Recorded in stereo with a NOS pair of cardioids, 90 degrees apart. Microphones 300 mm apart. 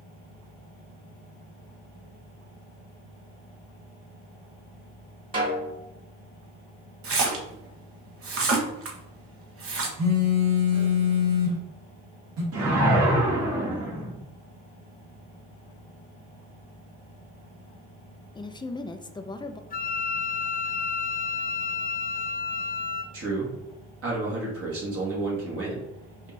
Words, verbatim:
In a few minutes, the water bo- True. Out of a hundred persons, only one can win.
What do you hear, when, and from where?
5.3 s a snare drum: 30° right, 2 m
7.0 s a splash: 50° right, 1.2 m
10.0 s a phone buzzing: 60° right, 2 m
12.5 s a whoosh: 55° right, 2 m
18.4 s a woman speaking: 15° left, 0.5 m
19.7 s a flute: 30° left, 0.9 m
23.1 s a man speaking: 50° right, 1.7 m